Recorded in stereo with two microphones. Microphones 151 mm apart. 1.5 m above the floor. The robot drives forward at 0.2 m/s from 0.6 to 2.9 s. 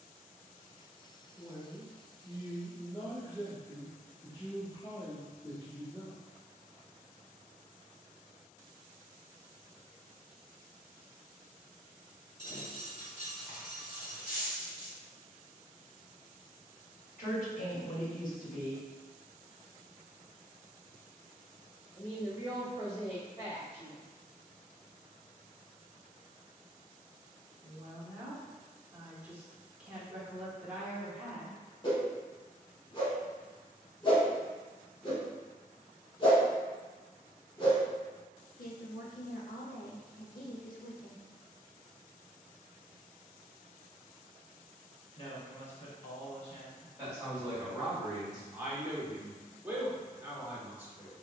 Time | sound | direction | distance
1.4 | a man speaking | 40° left (ahead or behind) | 1.0 m
12.4 | a dropped coin | 35° left (ahead or behind) | 1.8 m
17.2 | a woman speaking | 65° left (ahead or behind) | 1.1 m
22.0 | a woman speaking | 30° left (ahead or behind) | 1.7 m
27.6 | a woman speaking | 10° right (ahead or behind) | 0.7 m
31.8 | a whoosh | 30° left (ahead or behind) | 0.9 m
38.6 | a woman speaking | 75° left (ahead or behind) | 0.6 m
45.2 | a man speaking | 45° left (ahead or behind) | 0.9 m
47.0 | a man speaking | 10° left (ahead or behind) | 1.7 m
48.5 | a man speaking | 15° right (ahead or behind) | 0.7 m